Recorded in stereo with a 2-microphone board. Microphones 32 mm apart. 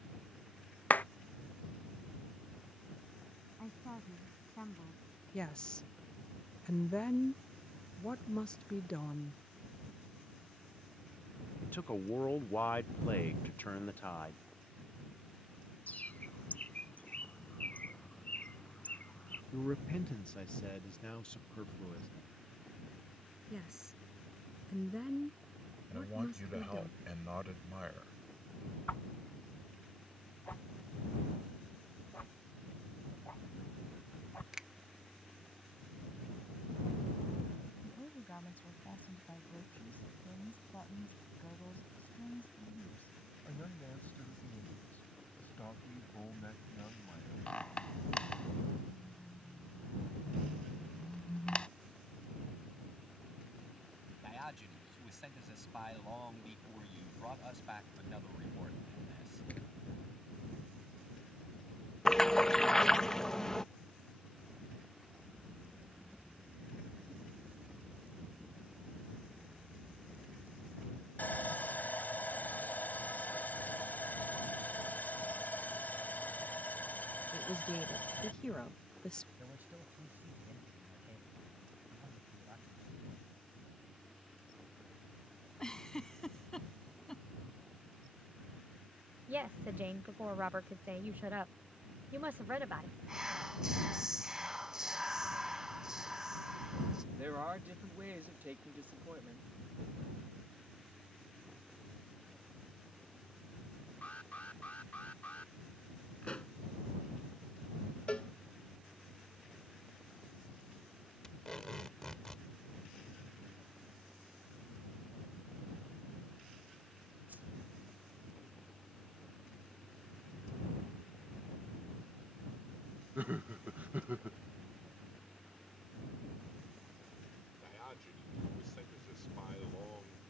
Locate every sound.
0.9 s a clap: 65° left (ahead or behind)
3.6 s a woman speaking: 25° left (ahead or behind)
5.3 s a woman speaking: 30° left (ahead or behind)
11.6 s a man speaking: 80° left
15.9 s a bird: 60° left (ahead or behind)
19.5 s a man speaking: 35° left (ahead or behind)
23.5 s a woman speaking: 20° right (ahead or behind)
25.9 s a man speaking: 15° right (ahead or behind)
28.9 s a whoosh: 80° left
34.5 s a finger snap: 20° right (ahead or behind)
37.8 s a woman speaking: 65° left (ahead or behind)
43.5 s a man speaking: 55° left (ahead or behind)
47.5 s a squeak: 30° left (ahead or behind)
54.2 s a man speaking: 5° right (ahead or behind)
59.5 s a thud: 55° left (ahead or behind)
62.0 s a splash: 15° left (ahead or behind)
65.0 s a crack: 65° right (ahead or behind)
71.2 s sawing: 75° left (ahead or behind)
77.3 s a woman speaking: 25° left (ahead or behind)
79.4 s a man speaking: 70° right (ahead or behind)
85.6 s a giggle: 20° left (ahead or behind)
89.3 s a woman speaking: 75° right (ahead or behind)
93.1 s whispering: 15° right (ahead or behind)
97.1 s a man speaking: 75° right (ahead or behind)
104.0 s an alarm: 55° left (ahead or behind)
106.2 s a pop: 40° left (ahead or behind)
108.1 s a cowbell: 35° left (ahead or behind)
111.2 s tape being pulled: 15° left (ahead or behind)
117.3 s a whoosh: 75° right (ahead or behind)
123.2 s laughter: 65° right (ahead or behind)
127.6 s a man speaking: 5° left (ahead or behind)